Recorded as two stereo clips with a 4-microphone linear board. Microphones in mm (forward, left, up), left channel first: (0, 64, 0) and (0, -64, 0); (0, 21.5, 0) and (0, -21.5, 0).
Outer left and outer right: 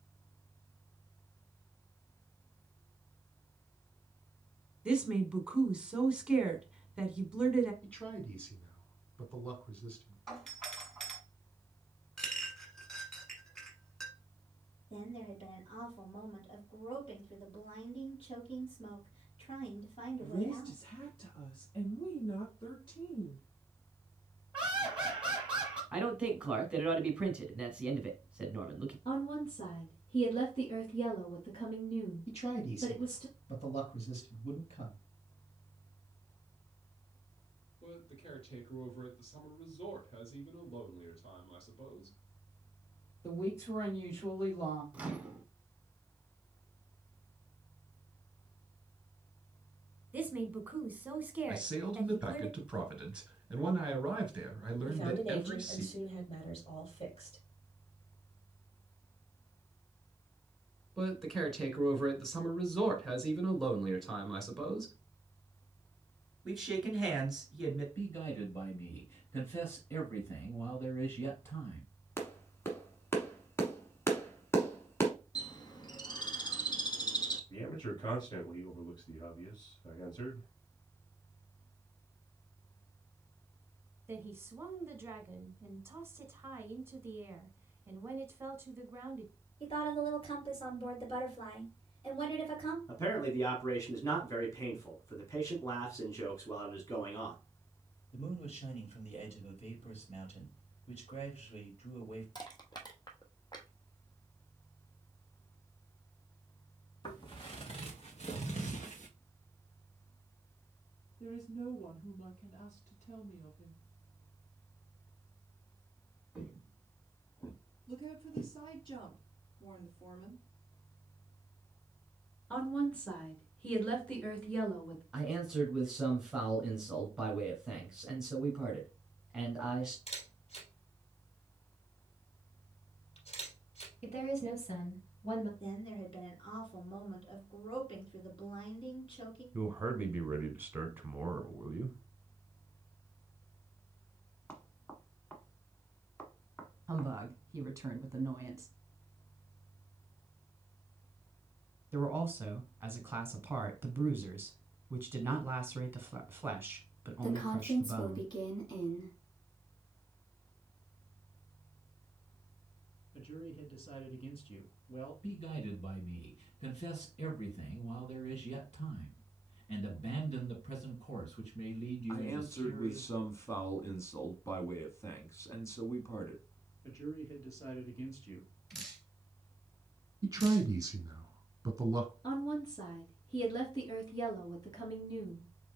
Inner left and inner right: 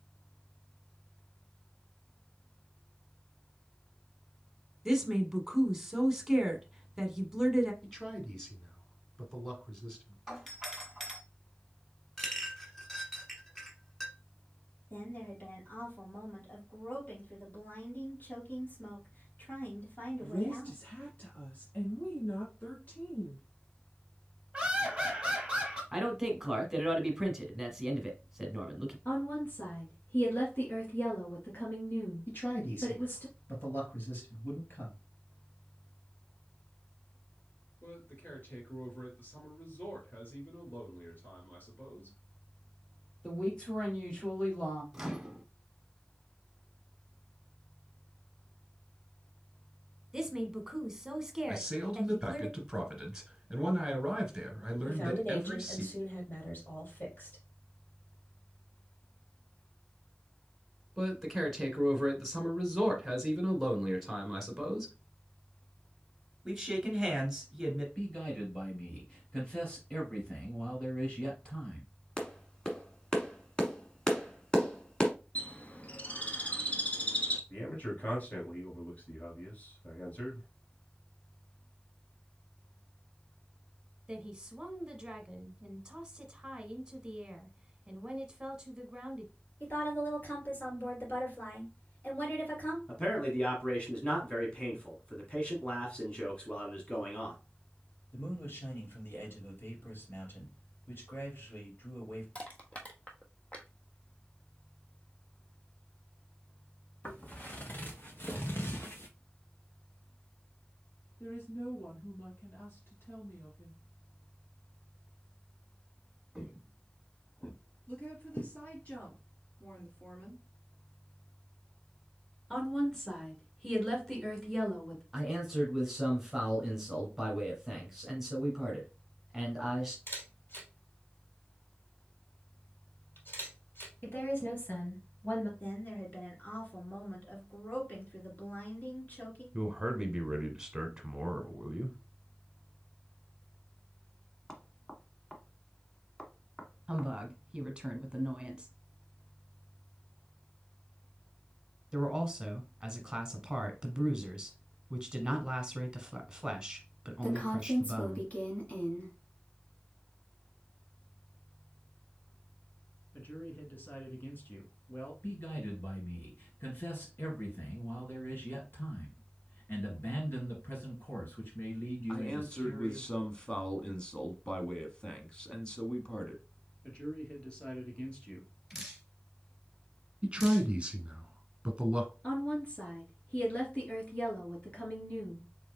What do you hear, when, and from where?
4.8 s a woman speaking: 10° right (ahead or behind), 1.0 m
7.8 s a man speaking: 10° left (ahead or behind), 1.7 m
10.3 s a doorbell: 5° left (ahead or behind), 2 m
12.2 s a clink: 5° left (ahead or behind), 1.2 m
14.9 s a woman speaking: 40° left (ahead or behind), 3.5 m
20.2 s a woman speaking: 40° left (ahead or behind), 1.7 m
24.5 s laughter: 10° right (ahead or behind), 1.8 m
25.9 s a man speaking: 10° right (ahead or behind), 1.4 m
29.1 s a woman speaking: 45° left (ahead or behind), 1.9 m
32.3 s a man speaking: 55° left (ahead or behind), 3 m
37.8 s a man speaking: 50° left (ahead or behind), 3 m
43.2 s a woman speaking: 20° left (ahead or behind), 2.5 m
44.9 s a microwave: 10° right (ahead or behind), 0.8 m
50.1 s a woman speaking: 15° right (ahead or behind), 1.0 m
51.5 s a man speaking: 10° right (ahead or behind), 1.9 m
54.9 s a woman speaking: 45° left (ahead or behind), 3.5 m
61.0 s a man speaking: centre (ahead or behind), 1.9 m
66.5 s a man speaking: centre (ahead or behind), 2.5 m
68.0 s a man speaking: 20° left (ahead or behind), 3 m
72.2 s a clap: 20° left (ahead or behind), 1.3 m
75.3 s a bird: 35° left (ahead or behind), 0.8 m
77.5 s a man speaking: 35° left (ahead or behind), 2.5 m
84.1 s a woman speaking: 20° right (ahead or behind), 1.1 m
89.6 s a woman speaking: 45° left (ahead or behind), 3.5 m
92.9 s a man speaking: 25° left (ahead or behind), 1.9 m
98.1 s a man speaking: 55° left (ahead or behind), 3 m
102.3 s crushing: 35° left (ahead or behind), 1.0 m
107.0 s footsteps: 35° left (ahead or behind), 2 m; by 109.1 s 75° left (ahead or behind), 2 m
111.2 s a woman speaking: 60° left (ahead or behind), 2.5 m
116.3 s footsteps: 5° right (ahead or behind), 1.9 m; by 118.5 s 50° left (ahead or behind), 1.1 m
117.9 s a woman speaking: 40° left (ahead or behind), 3.5 m
122.5 s a woman speaking: 10° left (ahead or behind), 2.5 m
125.1 s a man speaking: 5° right (ahead or behind), 1.8 m
130.1 s a camera shutter: 55° left (ahead or behind), 3 m
134.0 s a woman speaking: 60° left (ahead or behind), 3 m
135.6 s a woman speaking: 40° left (ahead or behind), 2.5 m
139.5 s a man speaking: 15° right (ahead or behind), 1.0 m
144.5 s knocking: 10° left (ahead or behind), 1.3 m
146.9 s a woman speaking: 25° right (ahead or behind), 1.2 m
151.9 s a man speaking: 15° right (ahead or behind), 1.2 m
157.2 s a woman speaking: 35° left (ahead or behind), 1.9 m
163.1 s a man speaking: 50° left (ahead or behind), 1.4 m
165.2 s a man speaking: 60° left (ahead or behind), 3 m
172.1 s a man speaking: 20° left (ahead or behind), 1.0 m
176.8 s a man speaking: 25° left (ahead or behind), 2 m
178.7 s dripping: centre (ahead or behind), 2.5 m
180.2 s a man speaking: 30° right (ahead or behind), 1.3 m
182.2 s a woman speaking: 30° left (ahead or behind), 2.5 m